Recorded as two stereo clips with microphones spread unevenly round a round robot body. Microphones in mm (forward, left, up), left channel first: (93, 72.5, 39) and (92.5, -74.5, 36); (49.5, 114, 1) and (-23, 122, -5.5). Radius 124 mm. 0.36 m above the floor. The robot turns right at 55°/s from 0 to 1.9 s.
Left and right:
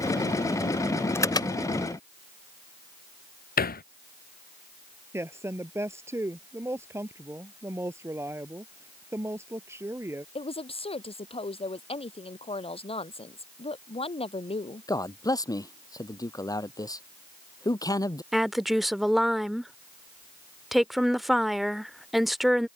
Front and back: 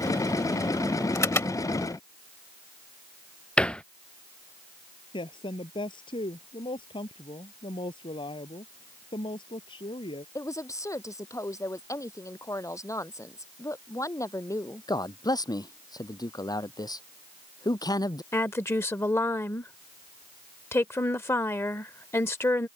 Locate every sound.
1.1 s an alarm: 20° left; by 1.5 s 40° left
3.6 s a thud: 70° left
5.1 s a woman speaking: 15° right
10.3 s a woman speaking: 40° left
14.9 s a man speaking: 25° left
18.3 s a woman speaking: straight ahead